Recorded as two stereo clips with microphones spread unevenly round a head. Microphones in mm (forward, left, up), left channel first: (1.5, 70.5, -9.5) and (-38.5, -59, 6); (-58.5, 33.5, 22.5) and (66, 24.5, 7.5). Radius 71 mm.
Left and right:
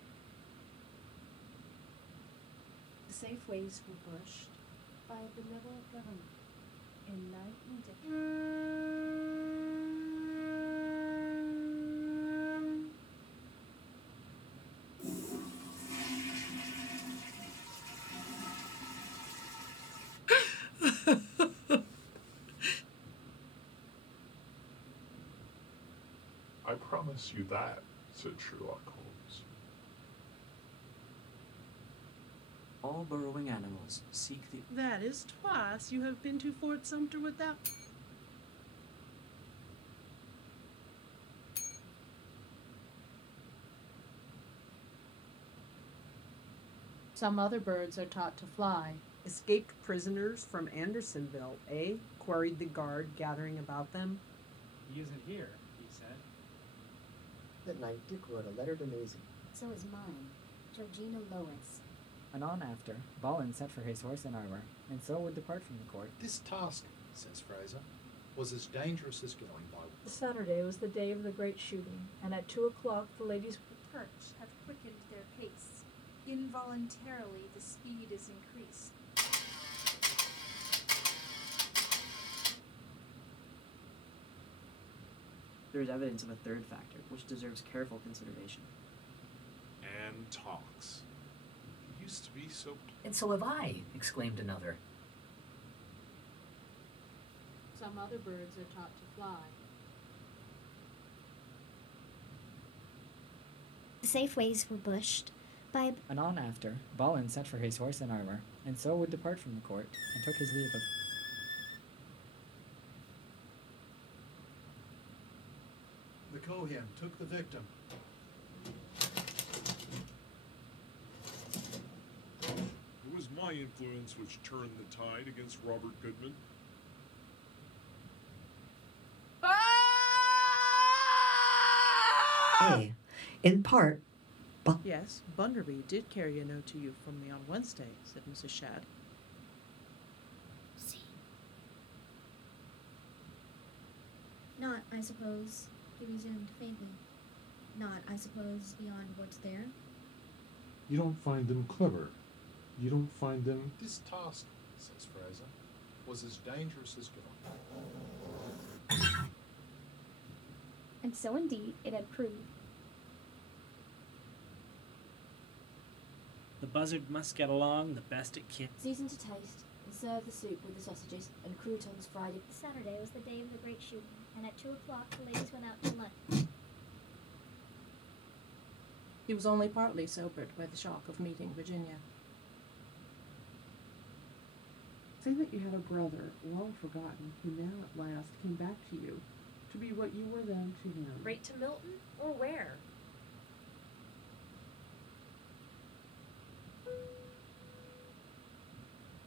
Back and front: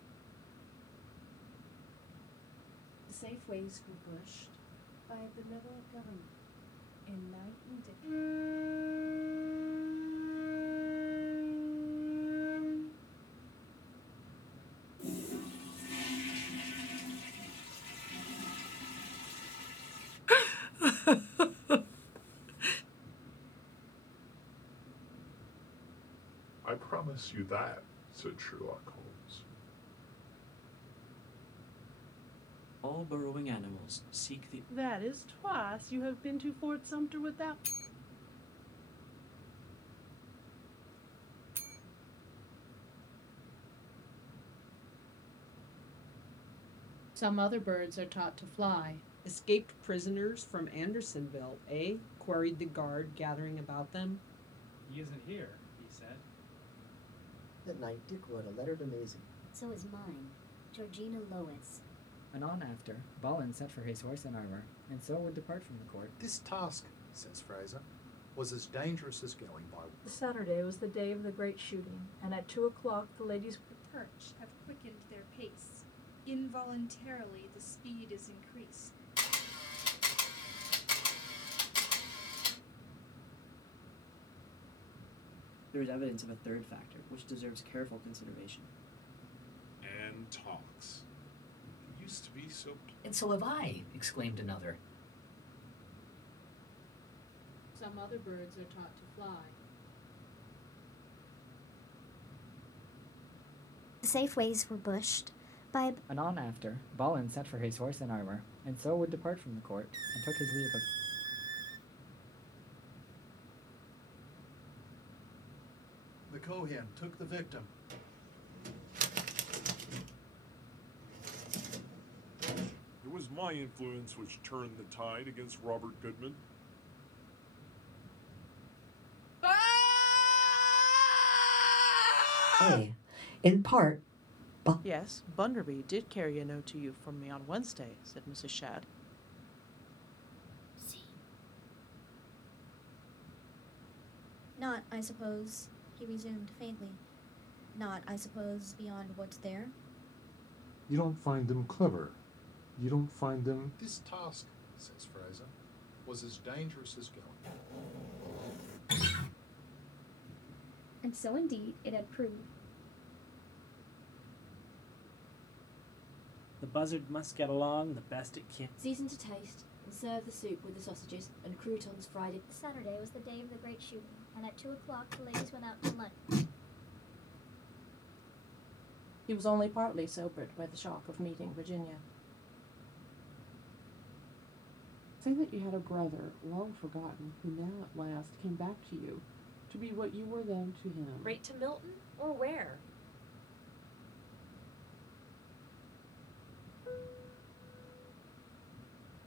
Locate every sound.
3.1 s a woman speaking: 125° right, 0.6 m; by 7.9 s 145° left, 3 m
8.0 s a flute: 155° left, 3 m
15.0 s a toilet flushing: 145° left, 1.7 m
20.3 s a giggle: 100° left, 0.6 m
26.6 s a man speaking: 120° left, 2 m
32.8 s a man speaking: 140° left, 1.3 m
34.7 s a woman speaking: 85° right, 0.6 m
37.6 s a bell: 145° left, 2.5 m
41.5 s a bell: 70° left, 0.8 m
47.2 s a woman speaking: 40° right, 0.8 m
49.2 s a woman speaking: 145° left, 0.7 m
54.9 s a man speaking: 130° left, 3 m
57.6 s a man speaking: 125° left, 3 m
59.5 s a woman speaking: 135° left, 1.8 m
62.3 s a man speaking: straight behind, 0.5 m
66.2 s a man speaking: 110° left, 1.3 m
70.0 s a woman speaking: 120° left, 3 m
73.7 s a woman speaking: 145° left, 1.4 m
79.2 s a camera shutter: 130° left, 2.5 m
85.7 s a man speaking: 160° left, 2.5 m
89.8 s a man speaking: 165° left, 1.2 m
93.0 s a man speaking: 150° left, 2 m
97.8 s a woman speaking: 155° left, 1.6 m
104.0 s a woman speaking: 110° left, 0.6 m
106.1 s a man speaking: 90° right, 0.7 m
109.9 s a squeak: 35° left, 0.6 m
116.3 s a man speaking: 115° left, 2 m
117.9 s a cupboard door: 15° left, 0.9 m
123.0 s a man speaking: 70° left, 0.7 m
129.4 s a shout: 155° left, 0.9 m
132.6 s a man speaking: 65° right, 1.1 m
134.8 s a woman speaking: 90° left, 0.5 m
140.8 s whispering: 100° right, 0.6 m
144.6 s a woman speaking: 85° left, 1.1 m
150.9 s a man speaking: 110° left, 0.7 m
153.8 s a man speaking: 120° left, 2.0 m
157.4 s a zipper: 140° left, 3 m
158.9 s a guitar: 150° left, 1.9 m
161.0 s a woman speaking: 175° left, 0.7 m
166.6 s a man speaking: 115° right, 0.6 m
168.8 s a woman speaking: 135° left, 1.7 m
172.5 s a woman speaking: 120° left, 1.1 m
175.1 s tape being pulled: 120° left, 3 m
179.3 s a woman speaking: 100° right, 0.8 m
185.2 s a woman speaking: 45° left, 0.7 m
191.2 s a woman speaking: 35° left, 0.9 m
196.8 s a piano: 125° left, 1.7 m